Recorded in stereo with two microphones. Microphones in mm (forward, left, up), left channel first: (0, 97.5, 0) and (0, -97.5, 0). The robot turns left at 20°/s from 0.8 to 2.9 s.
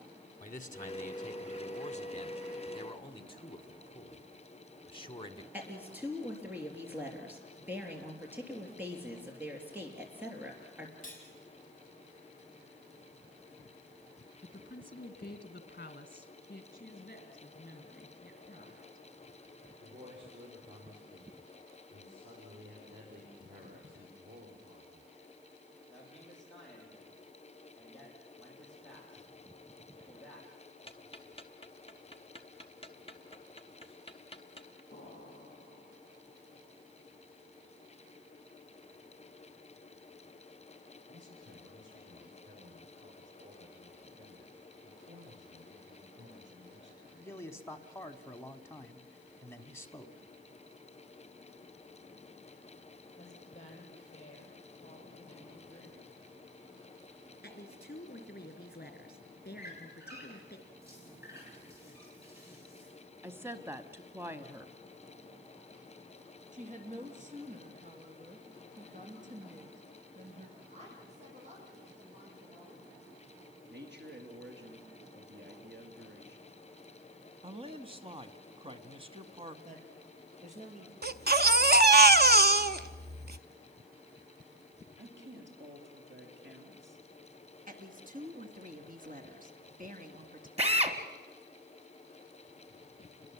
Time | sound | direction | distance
0.4 | a man speaking | 85° left | 1.3 m
5.5 | a woman speaking | 10° right (ahead or behind) | 4 m
11.0 | cutlery clinking | 45° left (ahead or behind) | 4.5 m
14.4 | a woman speaking | 55° left (ahead or behind) | 1.9 m
16.7 | a woman speaking | 50° left (ahead or behind) | 3 m
19.8 | a man speaking | 80° right | 6.5 m
25.9 | a man speaking | 5° left (ahead or behind) | 6 m
30.9 | ticking | 30° left (ahead or behind) | 0.8 m
34.9 | an explosion | 50° left (ahead or behind) | 9.5 m
41.1 | a man speaking | 75° right (ahead or behind) | 8.5 m
47.1 | a man speaking | 15° left (ahead or behind) | 1.4 m
53.2 | a woman speaking | 35° left (ahead or behind) | 7.5 m
57.4 | a woman speaking | 55° left (ahead or behind) | 3 m
59.6 | a squeak | 15° right (ahead or behind) | 7.5 m
63.2 | a woman speaking | 10° right (ahead or behind) | 1.0 m
66.5 | a woman speaking | 40° right (ahead or behind) | 3 m
70.7 | a woman speaking | 35° right (ahead or behind) | 9.5 m
73.7 | a man speaking | 65° right (ahead or behind) | 3 m
77.4 | a man speaking | 30° right (ahead or behind) | 1.2 m
79.7 | a man speaking | 40° right (ahead or behind) | 5 m
81.0 | a baby crying | 55° right (ahead or behind) | 0.7 m
85.0 | a woman speaking | 70° right (ahead or behind) | 4.5 m
87.7 | a woman speaking | 45° right (ahead or behind) | 2 m
90.6 | a drill | 35° right (ahead or behind) | 1.5 m